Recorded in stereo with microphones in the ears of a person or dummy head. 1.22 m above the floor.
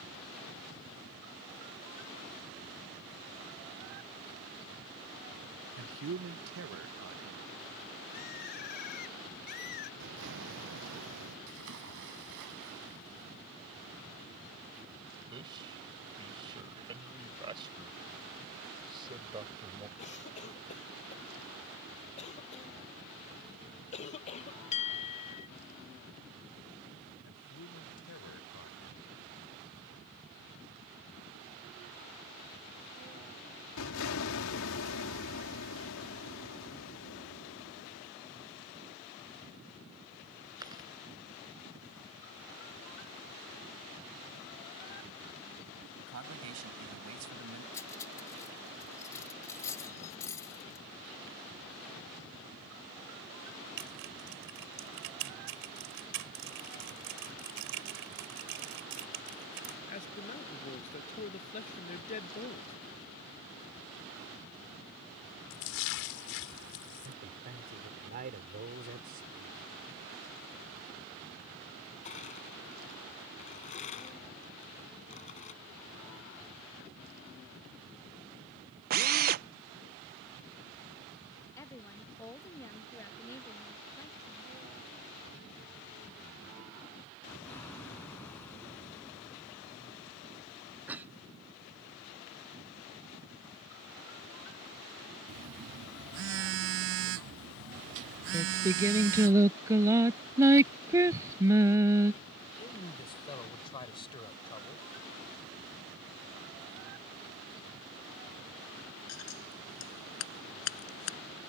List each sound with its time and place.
5.8 s a man speaking: 70° right (ahead or behind); by 7.5 s 75° right (ahead or behind)
8.1 s a bird: 50° left (ahead or behind)
10.0 s an explosion: 70° right (ahead or behind)
11.5 s a splash: 70° right (ahead or behind)
15.3 s a man speaking: 30° right (ahead or behind)
20.0 s a cough: 35° left (ahead or behind)
24.7 s a bell: 40° left (ahead or behind)
27.2 s a man speaking: 70° left (ahead or behind)
33.8 s an explosion: 75° left (ahead or behind)
40.6 s chewing: 20° right (ahead or behind)
46.0 s a man speaking: 80° right
47.7 s cutlery clinking: 15° left (ahead or behind)
53.8 s typing on a keyboard: 60° right (ahead or behind)
59.9 s a man speaking: 40° left (ahead or behind)
65.5 s a splash: 65° left (ahead or behind)
67.0 s a man speaking: 45° right (ahead or behind)
72.0 s crushing: 40° left (ahead or behind)
78.9 s a drill: 45° right (ahead or behind)
81.6 s a woman speaking: 15° left (ahead or behind)
87.3 s an explosion: 10° left (ahead or behind)
90.9 s a cough: 5° right (ahead or behind)
95.3 s a phone buzzing: 65° right (ahead or behind)
98.3 s singing: 15° right (ahead or behind)
102.6 s a man speaking: 25° left (ahead or behind)
109.1 s scissors: 80° left